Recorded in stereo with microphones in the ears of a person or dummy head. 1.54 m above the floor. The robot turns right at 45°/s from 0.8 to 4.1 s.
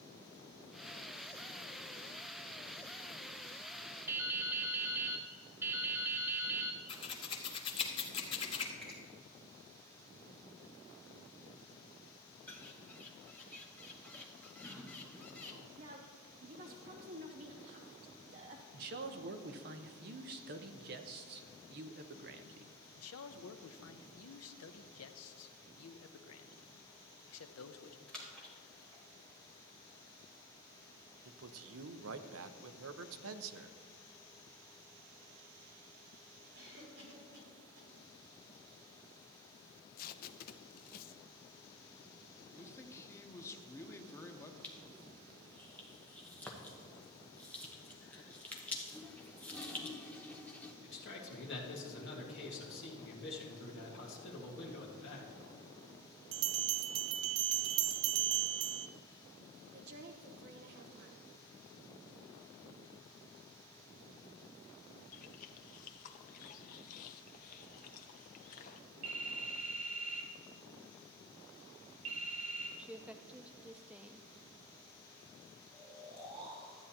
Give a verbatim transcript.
In Shaw's work we find few studied jests, you epigrammae. In Shaw's work we find few studied jests, you epigrammae, except those which... It puts you right back with Herbert Spencer. You think he was really very much... that this is another case of seeking ambition through that hospitable window at the back. The journey for three and a half miles. She affected disdain.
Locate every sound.
4.1 s dripping: 15° right (ahead or behind), 1.0 m; by 6.8 s 10° right (ahead or behind), 1.0 m
6.9 s scissors: 25° left (ahead or behind), 1.1 m
8.8 s a finger snap: centre (ahead or behind), 2.5 m
12.5 s a bird: 10° left (ahead or behind), 0.8 m
15.8 s a woman speaking: 50° right (ahead or behind), 0.8 m
18.7 s a man speaking: 50° right (ahead or behind), 0.6 m
22.9 s a man speaking: 75° left (ahead or behind), 0.6 m
28.1 s a splash: 5° left (ahead or behind), 1.3 m
31.2 s a man speaking: 80° right, 0.6 m
36.5 s a cough: 60° right (ahead or behind), 3.5 m
40.0 s tape being pulled: 50° left (ahead or behind), 0.5 m
42.5 s a man speaking: 15° left (ahead or behind), 0.8 m
44.6 s crushing: 5° left (ahead or behind), 1.0 m
48.9 s a toilet flushing: 5° left (ahead or behind), 0.7 m
50.8 s a man speaking: 60° left (ahead or behind), 1.6 m
56.3 s a bell: 85° right, 0.6 m
59.7 s a woman speaking: 55° right (ahead or behind), 0.8 m
65.1 s chewing: 45° left (ahead or behind), 0.7 m
69.0 s a phone ringing: 35° right (ahead or behind), 1.2 m
72.8 s a woman speaking: 5° right (ahead or behind), 0.5 m
75.7 s snoring: 5° left (ahead or behind), 4 m